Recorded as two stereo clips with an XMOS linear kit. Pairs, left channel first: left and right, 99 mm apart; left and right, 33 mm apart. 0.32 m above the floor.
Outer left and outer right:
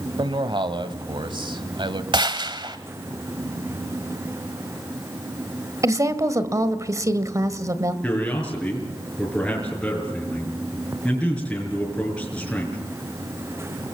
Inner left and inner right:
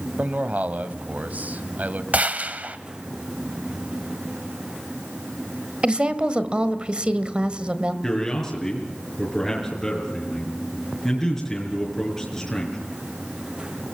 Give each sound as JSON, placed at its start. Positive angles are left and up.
{"t": 0.2, "sound": "a man speaking", "side_deg": -55, "distance_m": 1.4}
{"t": 2.1, "sound": "a gunshot", "side_deg": -50, "distance_m": 1.3}
{"t": 5.8, "sound": "a woman speaking", "side_deg": -35, "distance_m": 1.6}
{"t": 8.0, "sound": "a man speaking", "side_deg": 10, "distance_m": 5.5}